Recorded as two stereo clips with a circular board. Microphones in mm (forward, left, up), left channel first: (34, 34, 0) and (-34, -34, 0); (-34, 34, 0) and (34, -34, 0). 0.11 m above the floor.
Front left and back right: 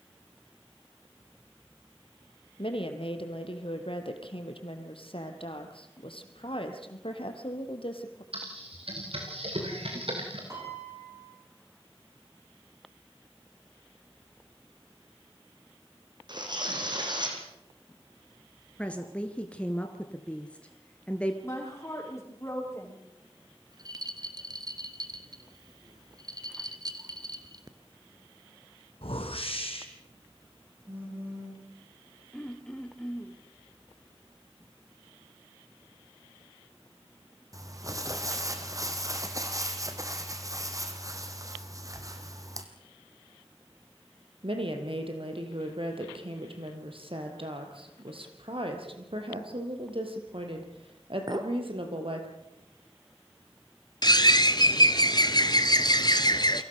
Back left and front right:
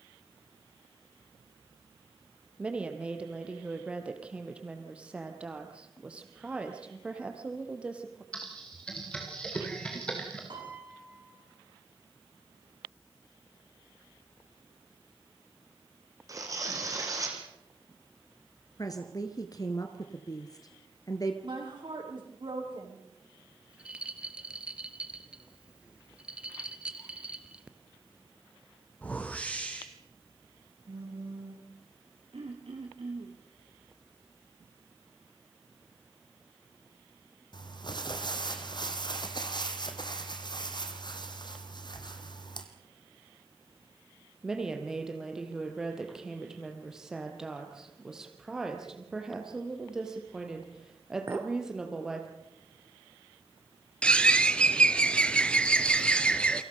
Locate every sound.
2.6 s a woman speaking: 30° left, 3.5 m
8.3 s typing on a keyboard: 145° right, 5.5 m
10.5 s a piano: 75° right, 8 m
16.3 s tearing paper: 95° right, 4.5 m
18.8 s a woman speaking: 115° left, 1.7 m
21.4 s a woman speaking: 15° right, 7.5 m
23.7 s a rattle: 120° right, 1.9 m
29.0 s a whoosh: 60° left, 3.5 m
30.9 s a phone buzzing: 70° right, 8 m
32.3 s throat clearing: 40° right, 3 m
37.5 s crumpling: 170° left, 2.5 m
44.4 s a woman speaking: 130° right, 4 m
51.3 s a clink: 100° right, 1.9 m
54.0 s a bird: 60° left, 1.4 m